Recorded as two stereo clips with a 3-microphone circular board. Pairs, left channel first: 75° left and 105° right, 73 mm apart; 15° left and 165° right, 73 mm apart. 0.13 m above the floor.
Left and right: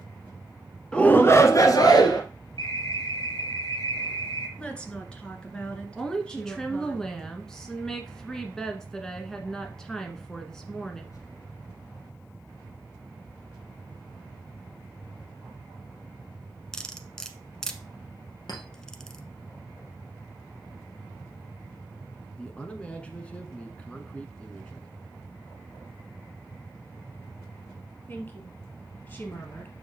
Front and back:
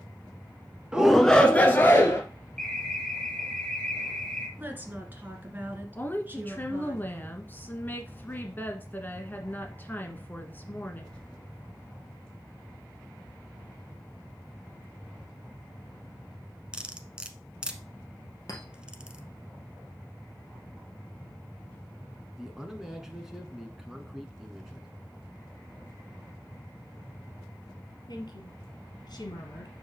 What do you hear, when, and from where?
0.9 s a shout: 130° left, 1.1 m; by 2.2 s 70° left, 2 m
2.6 s an alarm: 95° left, 4 m
4.6 s a woman speaking: 145° left, 1.8 m
6.0 s a woman speaking: 5° left, 1.6 m
11.1 s a whoosh: 85° left, 2.0 m
16.7 s cutlery clinking: 140° left, 0.9 m
18.5 s a clink: 55° left, 2.5 m
22.4 s a man speaking: 120° left, 1.3 m
28.1 s a woman speaking: 15° left, 3 m